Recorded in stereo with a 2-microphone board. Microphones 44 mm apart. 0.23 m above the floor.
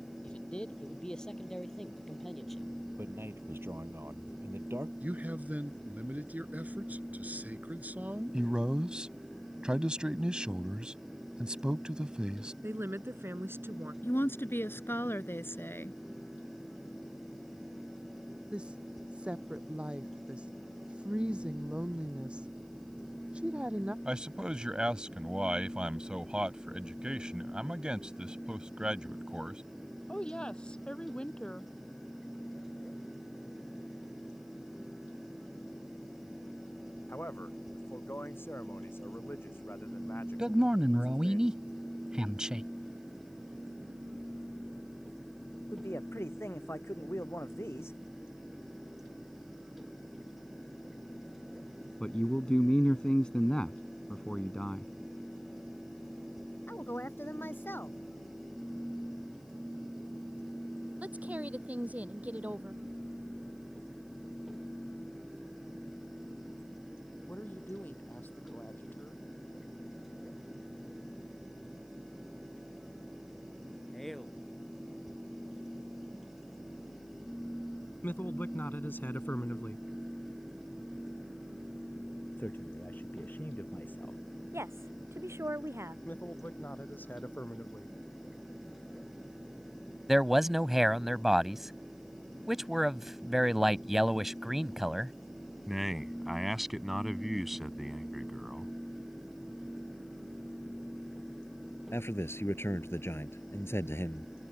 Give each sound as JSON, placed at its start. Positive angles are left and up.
{"t": 0.2, "sound": "a man speaking", "side_deg": 25}
{"t": 3.0, "sound": "a man speaking", "side_deg": -60}
{"t": 5.0, "sound": "a man speaking", "side_deg": -40}
{"t": 8.3, "sound": "a man speaking", "side_deg": -20}
{"t": 12.6, "sound": "a woman speaking", "side_deg": -65}
{"t": 14.0, "sound": "a woman speaking", "side_deg": 60}
{"t": 18.5, "sound": "a woman speaking", "side_deg": -25}
{"t": 24.1, "sound": "a man speaking", "side_deg": -20}
{"t": 30.1, "sound": "a woman speaking", "side_deg": 20}
{"t": 37.1, "sound": "a man speaking", "side_deg": 55}
{"t": 40.4, "sound": "a man speaking", "side_deg": -20}
{"t": 45.7, "sound": "a man speaking", "side_deg": 70}
{"t": 52.0, "sound": "a man speaking", "side_deg": 20}
{"t": 56.7, "sound": "a woman speaking", "side_deg": 55}
{"t": 61.0, "sound": "a woman speaking", "side_deg": -35}
{"t": 67.3, "sound": "a woman speaking", "side_deg": 45}
{"t": 73.9, "sound": "a man speaking", "side_deg": 5}
{"t": 78.0, "sound": "a man speaking", "side_deg": 50}
{"t": 82.4, "sound": "a man speaking", "side_deg": 45}
{"t": 84.5, "sound": "a woman speaking", "side_deg": -80}
{"t": 86.0, "sound": "a man speaking", "side_deg": 45}
{"t": 90.1, "sound": "a man speaking", "side_deg": -5}
{"t": 95.7, "sound": "a man speaking", "side_deg": -5}
{"t": 101.9, "sound": "a man speaking", "side_deg": 65}